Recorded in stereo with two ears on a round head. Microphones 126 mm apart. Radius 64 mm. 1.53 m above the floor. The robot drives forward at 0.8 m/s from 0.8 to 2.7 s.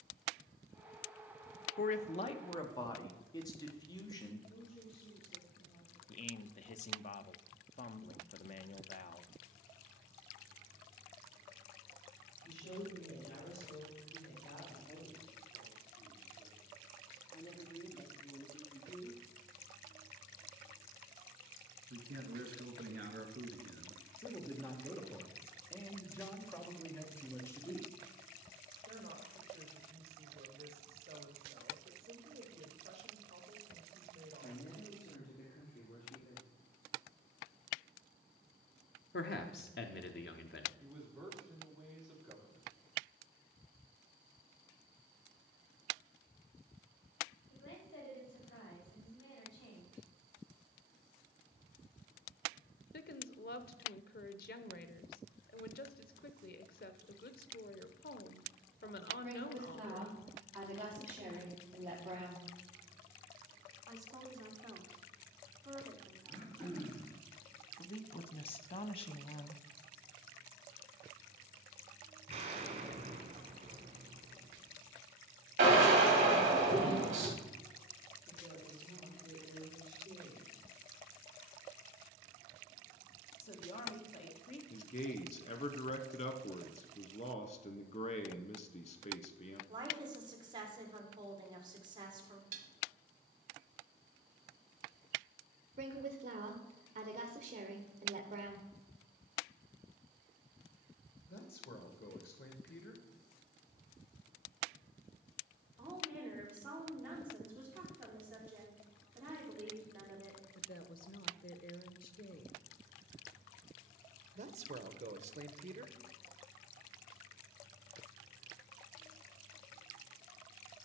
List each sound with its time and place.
1.8 s a man speaking: 65° left (ahead or behind), 0.5 m; by 4.4 s 30° left (ahead or behind), 1.0 m
4.5 s a woman speaking: 60° left (ahead or behind), 3 m
6.1 s a man speaking: 50° left (ahead or behind), 0.5 m
12.4 s a woman speaking: 85° left, 4.5 m
14.9 s a man speaking: 45° left (ahead or behind), 4 m
17.3 s a woman speaking: 30° left (ahead or behind), 0.8 m
21.9 s a man speaking: 70° right (ahead or behind), 1.8 m
24.2 s a man speaking: 20° left (ahead or behind), 1.5 m
28.9 s a woman speaking: 45° right (ahead or behind), 2 m
34.4 s a man speaking: 60° left (ahead or behind), 3 m
39.1 s a man speaking: 80° left, 0.8 m
40.8 s a man speaking: 5° right (ahead or behind), 3.5 m
47.5 s a woman speaking: 85° left, 4 m
52.9 s a woman speaking: 65° left (ahead or behind), 0.8 m
59.2 s a woman speaking: 10° right (ahead or behind), 3 m
63.9 s a woman speaking: 25° right (ahead or behind), 1.5 m
66.2 s throat clearing: 20° left (ahead or behind), 2.5 m
67.8 s a woman speaking: 40° left (ahead or behind), 0.7 m
72.3 s an explosion: 45° right (ahead or behind), 1.6 m
75.6 s a drill: 55° right (ahead or behind), 2.5 m
78.3 s a woman speaking: 30° right (ahead or behind), 3.5 m
83.4 s a woman speaking: 50° left (ahead or behind), 1.4 m
84.7 s a man speaking: 45° left (ahead or behind), 1.1 m
89.7 s a woman speaking: 30° right (ahead or behind), 2.0 m
92.5 s dishes clattering: 55° right (ahead or behind), 1.1 m
95.8 s a woman speaking: 50° right (ahead or behind), 1.0 m
101.3 s a man speaking: 70° left (ahead or behind), 1.2 m
105.8 s a woman speaking: 10° right (ahead or behind), 4 m
110.5 s a woman speaking: 65° left (ahead or behind), 0.9 m
114.3 s a man speaking: 50° right (ahead or behind), 0.7 m